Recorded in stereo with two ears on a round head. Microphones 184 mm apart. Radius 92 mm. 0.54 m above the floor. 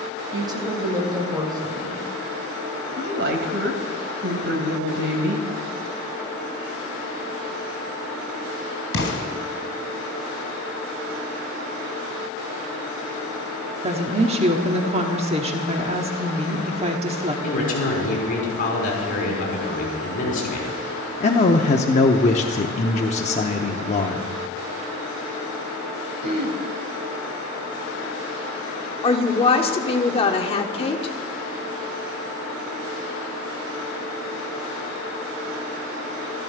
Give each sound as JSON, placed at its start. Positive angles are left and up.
{"t": 0.3, "sound": "a woman speaking", "side_deg": -20, "distance_m": 3.5}
{"t": 2.9, "sound": "a woman speaking", "side_deg": -60, "distance_m": 2.5}
{"t": 8.9, "sound": "an explosion", "side_deg": 60, "distance_m": 3.5}
{"t": 13.8, "sound": "a woman speaking", "side_deg": -30, "distance_m": 1.3}
{"t": 17.4, "sound": "a man speaking", "side_deg": 40, "distance_m": 6.0}
{"t": 21.2, "sound": "a man speaking", "side_deg": 35, "distance_m": 0.9}
{"t": 26.2, "sound": "throat clearing", "side_deg": -45, "distance_m": 1.8}
{"t": 29.0, "sound": "a woman speaking", "side_deg": 30, "distance_m": 1.1}